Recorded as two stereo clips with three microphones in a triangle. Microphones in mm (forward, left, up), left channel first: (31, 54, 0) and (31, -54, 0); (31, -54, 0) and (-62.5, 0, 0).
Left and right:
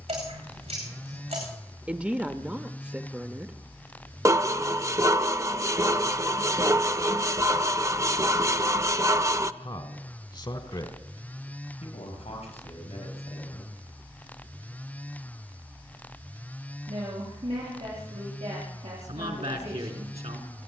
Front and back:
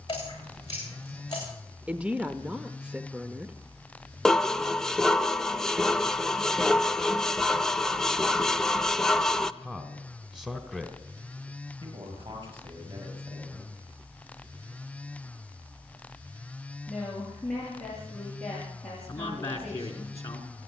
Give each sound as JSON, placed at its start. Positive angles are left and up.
{"t": 0.1, "sound": "dripping", "azimuth_deg": -85, "distance_m": 8.5}
{"t": 1.9, "sound": "a woman speaking", "azimuth_deg": -145, "distance_m": 0.9}
{"t": 4.2, "sound": "dishes clattering", "azimuth_deg": -110, "distance_m": 0.6}
{"t": 9.6, "sound": "a man speaking", "azimuth_deg": 65, "distance_m": 1.2}
{"t": 11.8, "sound": "a man speaking", "azimuth_deg": 115, "distance_m": 7.0}
{"t": 16.9, "sound": "a woman speaking", "azimuth_deg": -110, "distance_m": 7.0}
{"t": 19.1, "sound": "a man speaking", "azimuth_deg": -95, "distance_m": 3.5}